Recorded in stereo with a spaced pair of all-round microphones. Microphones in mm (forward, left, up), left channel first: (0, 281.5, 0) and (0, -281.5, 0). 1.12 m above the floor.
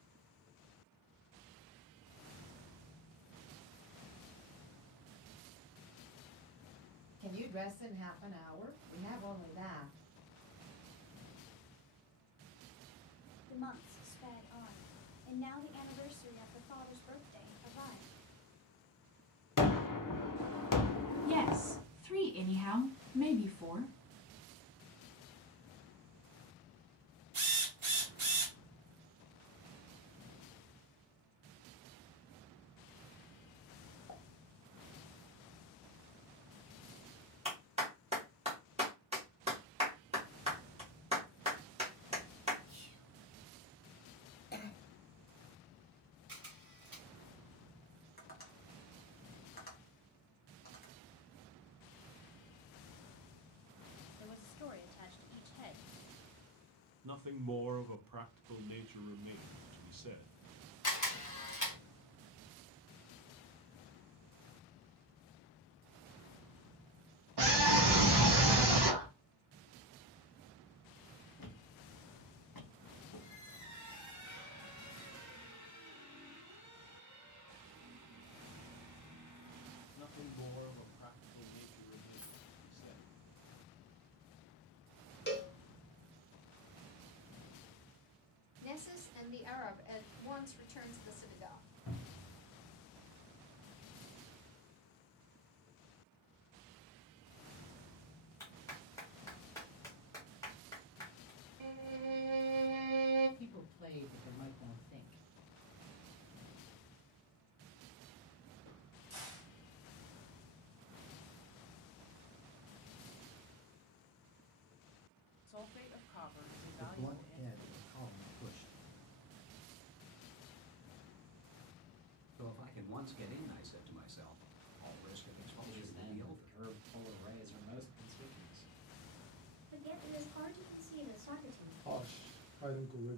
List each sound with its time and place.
7.2 s a woman speaking: 70° right (ahead or behind), 1.3 m
13.5 s a woman speaking: 50° left (ahead or behind), 0.8 m
19.6 s a gunshot: 35° left (ahead or behind), 0.5 m
21.2 s a woman speaking: 5° right (ahead or behind), 1.9 m
27.3 s a drill: 65° right (ahead or behind), 0.9 m
34.1 s a pop: 40° left (ahead or behind), 0.7 m
37.5 s a clap: 10° right (ahead or behind), 1.3 m
42.7 s whispering: 25° right (ahead or behind), 1.6 m
44.5 s a cough: 20° left (ahead or behind), 0.5 m
46.3 s a camera shutter: 60° right (ahead or behind), 1.6 m
48.2 s tapping: 15° left (ahead or behind), 1.1 m
54.2 s a woman speaking: 60° left (ahead or behind), 0.6 m
57.0 s a man speaking: 40° right (ahead or behind), 0.6 m
60.8 s a camera shutter: 35° left (ahead or behind), 0.9 m
67.4 s a scream: 45° right (ahead or behind), 0.6 m
71.4 s a thud: 40° left (ahead or behind), 0.6 m
73.2 s a squeak: 30° right (ahead or behind), 0.8 m
80.0 s a man speaking: 35° left (ahead or behind), 0.5 m
82.2 s a dropped coin: centre (ahead or behind), 0.6 m
85.3 s a cowbell: 20° left (ahead or behind), 0.8 m
88.6 s a woman speaking: 50° left (ahead or behind), 0.7 m
91.9 s a cupboard door: 45° left (ahead or behind), 0.6 m
98.4 s a clap: 5° left (ahead or behind), 1.2 m
101.6 s a violin: 55° right (ahead or behind), 0.5 m
103.4 s a man speaking: 10° right (ahead or behind), 1.8 m
108.7 s a crack: 60° right (ahead or behind), 1.2 m
115.5 s a woman speaking: 60° left (ahead or behind), 0.6 m
116.8 s a man speaking: 20° left (ahead or behind), 0.6 m
122.4 s a man speaking: 35° right (ahead or behind), 0.8 m
125.6 s a man speaking: 25° right (ahead or behind), 1.2 m
129.7 s a woman speaking: 65° right (ahead or behind), 1.6 m
131.8 s a man speaking: 10° right (ahead or behind), 1.0 m